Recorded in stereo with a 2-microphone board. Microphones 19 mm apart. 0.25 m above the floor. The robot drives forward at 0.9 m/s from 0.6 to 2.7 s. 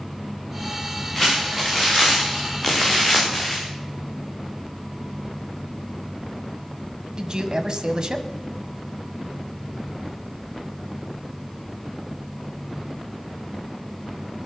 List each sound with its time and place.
1.1 s crumpling: 5° left (ahead or behind), 7.5 m
7.1 s a man speaking: 40° right (ahead or behind), 1.2 m